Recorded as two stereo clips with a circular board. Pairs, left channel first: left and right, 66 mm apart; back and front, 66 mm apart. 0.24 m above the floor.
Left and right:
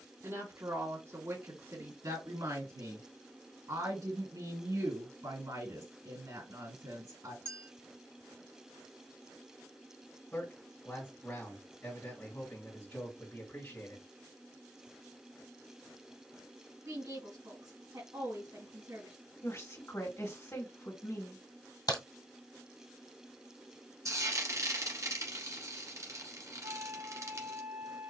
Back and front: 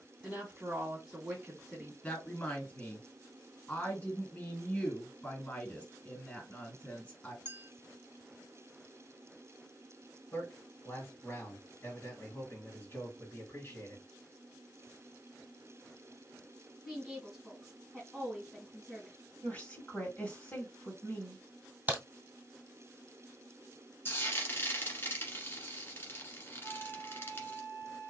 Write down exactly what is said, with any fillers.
And after all, it's a wicked city. That reminds me, I didn't mean you by Midas in that nonsense. I... Clerk glanced round, evidently hoping that his joke would be appreciated. Green Gables folks had always been conservative. Your secret is safe with me.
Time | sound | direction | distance
0.2 | a woman speaking | 75° right | 2.5 m
2.0 | a woman speaking | 110° right | 3 m
7.5 | a clink | 45° right | 1.0 m
10.3 | a man speaking | 145° left | 2 m
16.8 | a woman speaking | 85° right | 1.9 m
19.4 | a woman speaking | 120° left | 2 m
21.9 | a crack | 65° left | 1.9 m
24.1 | frying | 125° right | 1.5 m
26.6 | a flute | 120° right | 2.5 m